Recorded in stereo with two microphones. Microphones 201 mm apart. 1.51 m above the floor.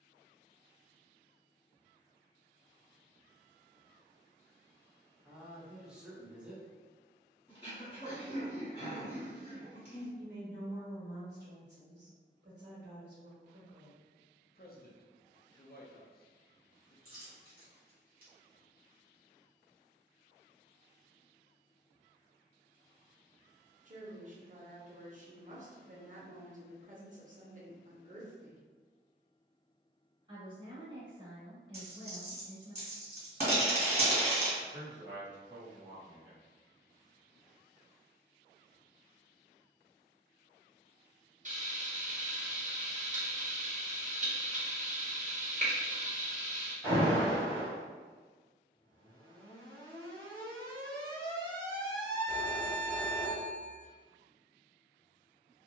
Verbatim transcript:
Uh, I think a certain visit. He made no more remonstrances, but set about his work quickly. President, the White House. Surely, she thought afterwards, she must have been that moment in the presence of something unearthly. I was now in exile as well as my. Turns to eyes closed and locking again.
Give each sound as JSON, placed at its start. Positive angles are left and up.
{"t": 5.2, "sound": "a man speaking", "side_deg": -5, "distance_m": 0.9}
{"t": 7.5, "sound": "throat clearing", "side_deg": 30, "distance_m": 1.6}
{"t": 10.2, "sound": "a woman speaking", "side_deg": -55, "distance_m": 1.3}
{"t": 14.5, "sound": "a man speaking", "side_deg": 50, "distance_m": 0.6}
{"t": 17.1, "sound": "a dropped coin", "side_deg": -50, "distance_m": 1.1}
{"t": 23.9, "sound": "a woman speaking", "side_deg": -40, "distance_m": 0.8}
{"t": 30.3, "sound": "a woman speaking", "side_deg": -30, "distance_m": 1.1}
{"t": 31.7, "sound": "a dropped coin", "side_deg": -35, "distance_m": 1.9}
{"t": 34.6, "sound": "a man speaking", "side_deg": -70, "distance_m": 1.2}
{"t": 41.5, "sound": "frying", "side_deg": -40, "distance_m": 0.7}
{"t": 46.8, "sound": "an alarm", "side_deg": 15, "distance_m": 1.5}
{"t": 52.3, "sound": "a phone ringing", "side_deg": -50, "distance_m": 1.7}